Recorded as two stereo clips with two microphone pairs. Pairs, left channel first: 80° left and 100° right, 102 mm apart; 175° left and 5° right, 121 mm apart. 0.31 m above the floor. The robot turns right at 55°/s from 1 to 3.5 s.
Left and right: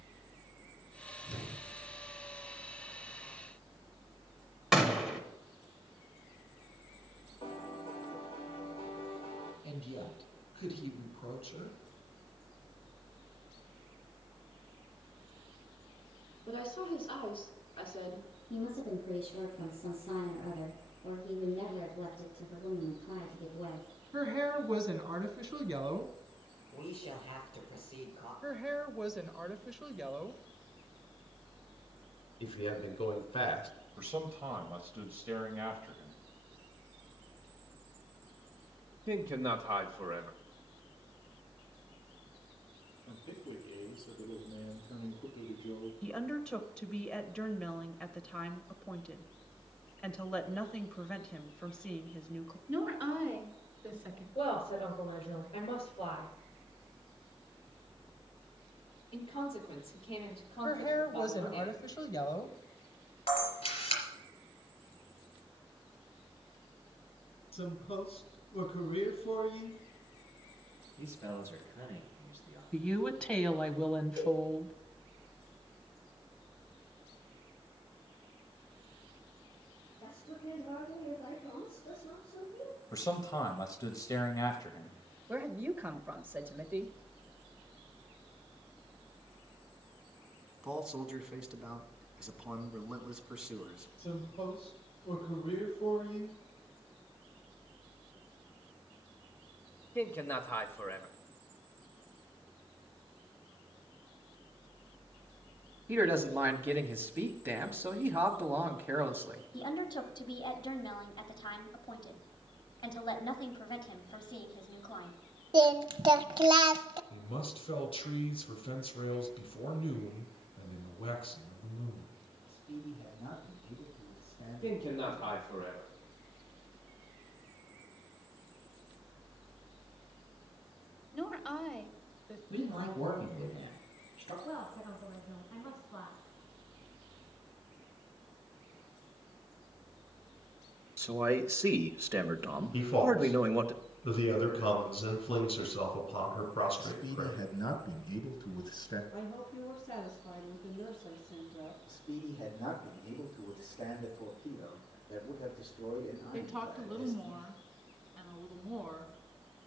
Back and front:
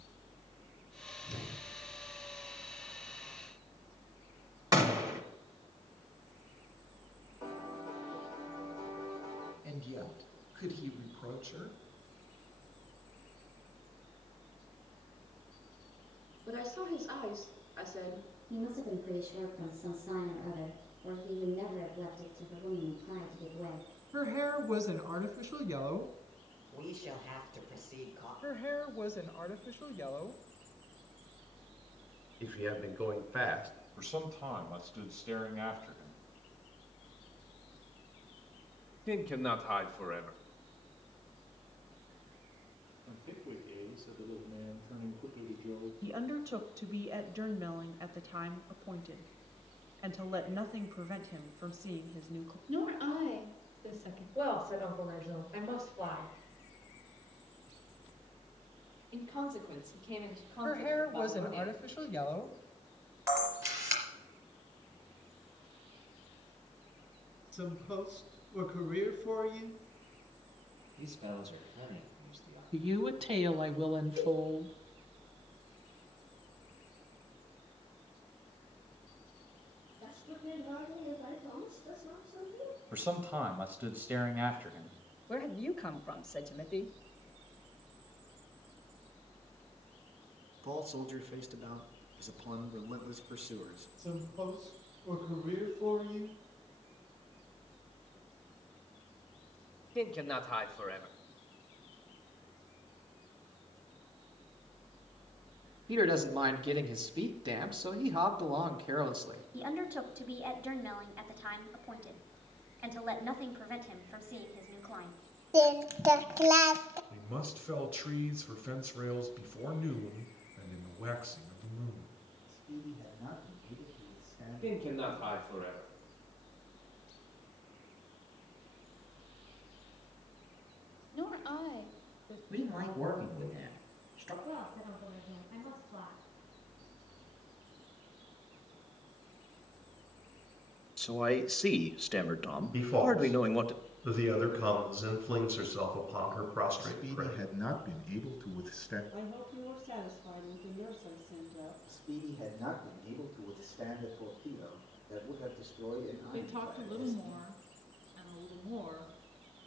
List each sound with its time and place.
1.3 s an explosion: 60° right, 3 m; by 1.7 s 35° right, 3 m
4.7 s a gunshot: 15° right, 1.6 m
7.4 s a piano: 55° left, 2.5 m
9.6 s a woman speaking: 65° left, 4 m
16.5 s a woman speaking: 55° left, 3.5 m
18.5 s a woman speaking: 65° left, 8 m
24.1 s a woman speaking: 55° right, 2.5 m
26.7 s a man speaking: 55° left, 6 m
28.4 s a woman speaking: straight behind, 0.9 m
32.4 s a man speaking: 70° left, 2.5 m
34.0 s a man speaking: 45° right, 1.3 m
39.1 s a man speaking: 95° right, 1.0 m
43.1 s a man speaking: 45° left, 5 m
46.0 s a woman speaking: 10° left, 1.2 m
52.7 s a woman speaking: 30° right, 4 m
54.4 s a woman speaking: 55° left, 5.5 m
59.1 s a woman speaking: 50° left, 6 m
60.6 s a woman speaking: 105° left, 1.4 m
63.3 s a camera shutter: 60° left, 4 m
67.5 s a man speaking: 75° left, 3.5 m
71.0 s a man speaking: 20° left, 5 m
72.7 s a woman speaking: straight ahead, 1.5 m
74.2 s a cowbell: 55° right, 2.5 m
80.0 s a woman speaking: 45° left, 6.5 m
82.9 s a man speaking: 60° left, 1.1 m
85.3 s a woman speaking: 120° right, 0.8 m
90.6 s a man speaking: 20° right, 2 m
94.0 s a man speaking: 50° left, 9 m
100.0 s a man speaking: 105° left, 1.1 m
105.9 s a man speaking: 35° right, 1.7 m
109.5 s a woman speaking: 70° left, 2 m
115.5 s singing: 70° right, 0.6 m
117.1 s a man speaking: 65° left, 3.5 m
122.5 s a man speaking: 60° left, 9 m
124.6 s a man speaking: 30° left, 7 m
131.1 s a woman speaking: 160° left, 1.1 m
132.5 s a man speaking: 65° left, 6 m
134.4 s a woman speaking: 20° left, 3 m
141.0 s a man speaking: 105° right, 0.9 m
142.7 s a man speaking: 65° left, 3.5 m
146.8 s a man speaking: 95° left, 2.5 m
149.1 s a woman speaking: 30° left, 5 m
151.9 s a man speaking: 35° left, 9 m
156.3 s a woman speaking: 15° right, 2.5 m